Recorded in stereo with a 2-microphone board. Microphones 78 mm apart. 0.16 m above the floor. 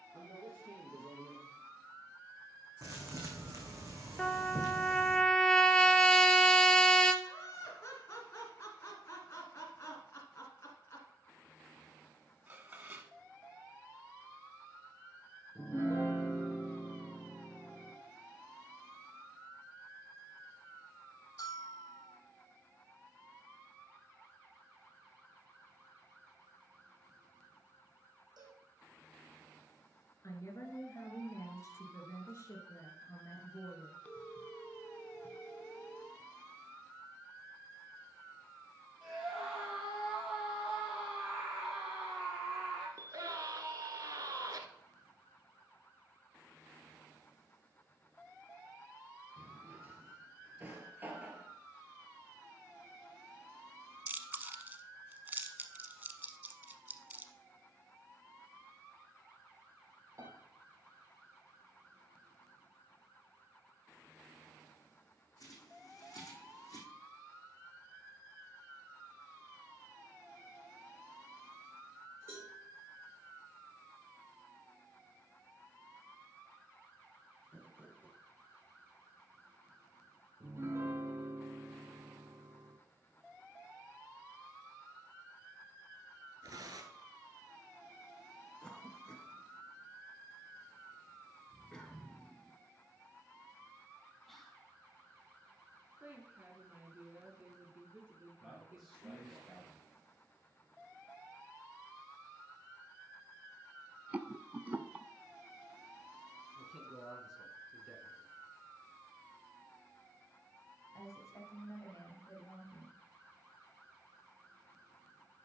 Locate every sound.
0.1 s a man speaking: 35° right (ahead or behind), 3.5 m
2.8 s a thud: 45° right (ahead or behind), 2.5 m
4.2 s a trumpet: 10° left (ahead or behind), 0.8 m
7.2 s laughter: 40° left (ahead or behind), 2.0 m
12.5 s dishes clattering: 25° right (ahead or behind), 0.9 m
15.6 s a piano: 35° left (ahead or behind), 5.5 m
21.4 s a bell: 60° left (ahead or behind), 1.1 m
28.4 s a cowbell: 75° right (ahead or behind), 3 m
30.2 s a woman speaking: 45° left (ahead or behind), 2.5 m
34.0 s a phone ringing: 25° left (ahead or behind), 0.7 m
39.0 s a scream: 5° right (ahead or behind), 5.5 m
43.0 s a scream: 55° right (ahead or behind), 1.8 m
49.4 s a drawer: 25° right (ahead or behind), 1.5 m
54.1 s chewing: 25° right (ahead or behind), 0.8 m
60.2 s a piano: 40° right (ahead or behind), 4 m
65.4 s a bird: 55° left (ahead or behind), 3 m
72.3 s a cowbell: 35° right (ahead or behind), 3 m
77.5 s crumpling: 25° right (ahead or behind), 1.7 m
80.4 s a piano: 40° right (ahead or behind), 1.0 m
86.4 s tearing paper: 60° right (ahead or behind), 1.3 m
88.6 s a cough: 15° left (ahead or behind), 1.1 m
94.3 s whispering: centre (ahead or behind), 4.5 m
96.0 s a woman speaking: 30° right (ahead or behind), 1.3 m
98.4 s a man speaking: 5° left (ahead or behind), 3.5 m
104.1 s a rattle: 25° right (ahead or behind), 0.5 m
106.5 s a man speaking: 5° right (ahead or behind), 1.4 m
110.9 s a woman speaking: 40° left (ahead or behind), 3 m